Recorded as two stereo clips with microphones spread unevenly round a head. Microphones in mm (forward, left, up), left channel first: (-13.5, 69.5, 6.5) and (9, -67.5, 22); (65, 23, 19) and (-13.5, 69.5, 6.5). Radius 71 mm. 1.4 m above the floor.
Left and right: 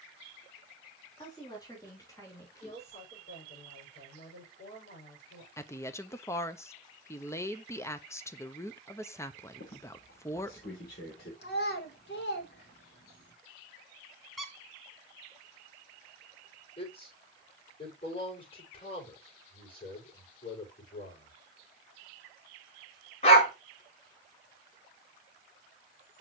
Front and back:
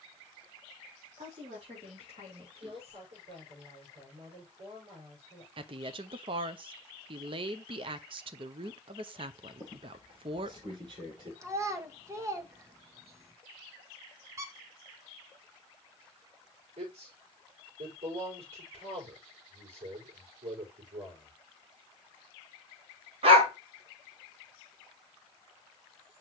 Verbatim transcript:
Elsie left her game to try to make peace. Park of Brampton lies there, more than four miles from... At the edge of the forest, he laid the axe to the root of a sapling about four... Squeaky chair, too. I got a pig. It's... it belongs to Thomas, he said, and fled up the drive.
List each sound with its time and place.
1.2 s a woman speaking: 165° left, 3.5 m; by 3.0 s 170° left, 2.5 m
2.6 s a woman speaking: 145° left, 5.5 m
5.6 s a woman speaking: 165° left, 0.5 m
9.6 s a squeak: 120° left, 3 m
11.4 s a child speaking: 90° left, 1.7 m
14.4 s a squeak: 160° right, 1.5 m
16.8 s a man speaking: 150° left, 5.5 m
23.2 s a dog barking: 145° left, 2 m